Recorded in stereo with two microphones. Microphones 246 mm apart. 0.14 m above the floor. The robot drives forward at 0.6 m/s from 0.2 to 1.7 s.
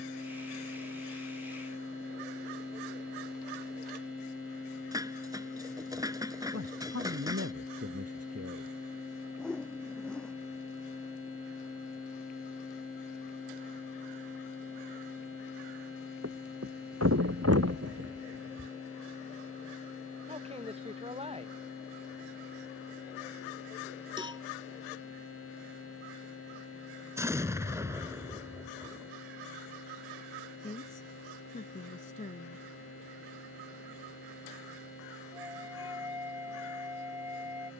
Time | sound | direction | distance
4.9 | dishes clattering | 15° right (ahead or behind) | ?
6.5 | a man speaking | 75° right (ahead or behind) | ?
9.4 | a whoosh | 5° left (ahead or behind) | ?
16.2 | a thud | 80° right | ?
20.3 | a man speaking | 25° right (ahead or behind) | ?
24.2 | a cowbell | 20° right (ahead or behind) | ?
27.2 | an explosion | 10° right (ahead or behind) | ?
30.6 | a woman speaking | 35° left (ahead or behind) | ?
35.3 | a flute | 15° right (ahead or behind) | ?